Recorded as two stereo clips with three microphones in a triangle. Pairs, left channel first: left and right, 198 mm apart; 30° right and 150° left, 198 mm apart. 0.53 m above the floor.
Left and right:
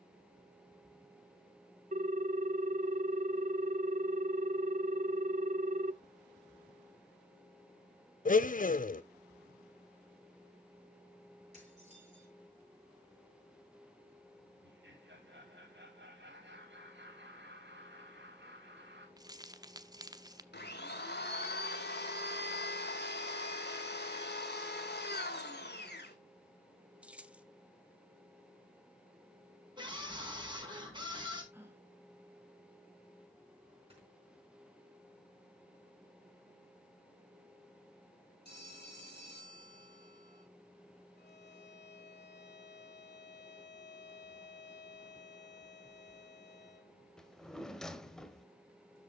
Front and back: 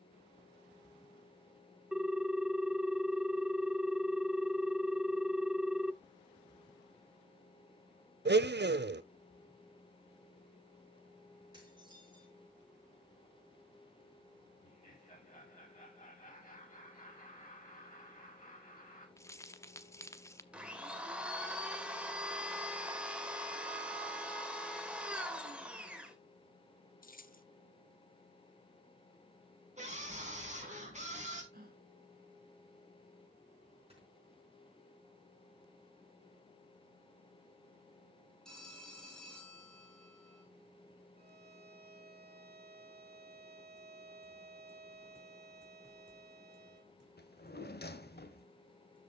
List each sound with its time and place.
1.9 s a ringtone: 120° right, 0.6 m
8.2 s a blender: 130° left, 0.5 m
11.5 s dishes clattering: 145° right, 6 m
14.6 s laughter: 90° right, 2.5 m
19.2 s keys jangling: 75° right, 0.6 m
20.5 s a blender: 65° left, 1.7 m
27.0 s keys jangling: 5° right, 0.7 m
29.8 s a scream: 155° right, 4.5 m
31.5 s a gasp: 170° right, 1.9 m
33.9 s snoring: 150° right, 4.5 m
38.5 s a phone ringing: 55° left, 3 m
41.2 s a violin: 115° left, 1.5 m
47.2 s a drawer: 5° left, 0.9 m